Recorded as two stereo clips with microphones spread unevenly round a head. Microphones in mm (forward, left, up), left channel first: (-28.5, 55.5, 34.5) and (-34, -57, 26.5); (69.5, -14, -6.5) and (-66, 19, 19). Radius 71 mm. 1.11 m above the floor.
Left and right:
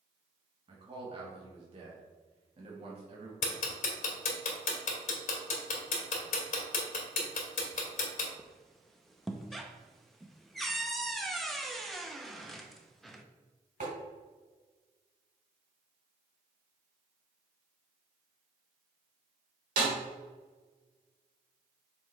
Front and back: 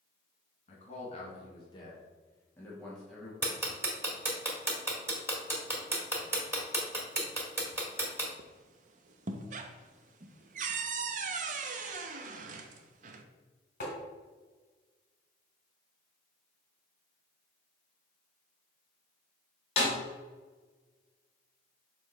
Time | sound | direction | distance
0.7 | a man speaking | 50° right | 1.9 m
3.4 | ticking | 95° left | 1.7 m
8.4 | a squeak | 175° left | 0.5 m
13.8 | tapping | 55° right | 2 m
19.8 | a snare drum | 65° right | 2 m